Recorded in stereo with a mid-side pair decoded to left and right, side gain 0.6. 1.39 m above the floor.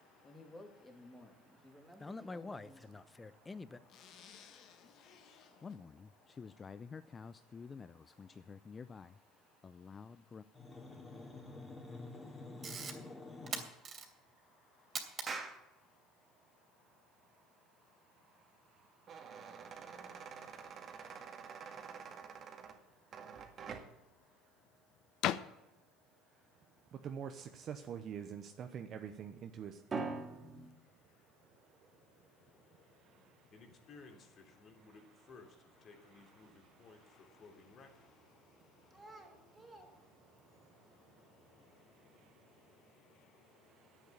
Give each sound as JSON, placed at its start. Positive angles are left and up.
{"t": 0.2, "sound": "a man speaking", "azimuth_deg": 25, "distance_m": 2.5}
{"t": 2.0, "sound": "a man speaking", "azimuth_deg": 20, "distance_m": 0.8}
{"t": 3.9, "sound": "a zipper", "azimuth_deg": 55, "distance_m": 1.7}
{"t": 5.6, "sound": "a man speaking", "azimuth_deg": 30, "distance_m": 0.5}
{"t": 10.5, "sound": "breathing", "azimuth_deg": 20, "distance_m": 3.0}
{"t": 12.6, "sound": "a camera shutter", "azimuth_deg": -35, "distance_m": 3.0}
{"t": 15.3, "sound": "a clap", "azimuth_deg": -30, "distance_m": 2.0}
{"t": 19.1, "sound": "a squeak", "azimuth_deg": -40, "distance_m": 1.9}
{"t": 25.2, "sound": "a door slam", "azimuth_deg": 65, "distance_m": 0.7}
{"t": 26.9, "sound": "a man speaking", "azimuth_deg": -50, "distance_m": 1.0}
{"t": 29.9, "sound": "a piano", "azimuth_deg": -30, "distance_m": 2.0}
{"t": 33.5, "sound": "a man speaking", "azimuth_deg": 45, "distance_m": 3.0}
{"t": 38.9, "sound": "a child speaking", "azimuth_deg": -15, "distance_m": 4.5}